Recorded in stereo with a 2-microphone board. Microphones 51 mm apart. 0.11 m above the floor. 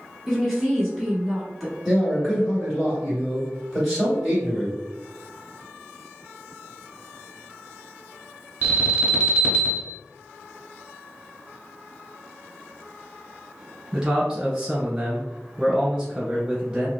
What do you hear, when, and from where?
0.3 s a woman speaking: centre (ahead or behind), 1.3 m
1.9 s a man speaking: 10° right (ahead or behind), 1.6 m
8.6 s an alarm: 30° right (ahead or behind), 0.9 m
13.9 s a man speaking: 10° right (ahead or behind), 1.4 m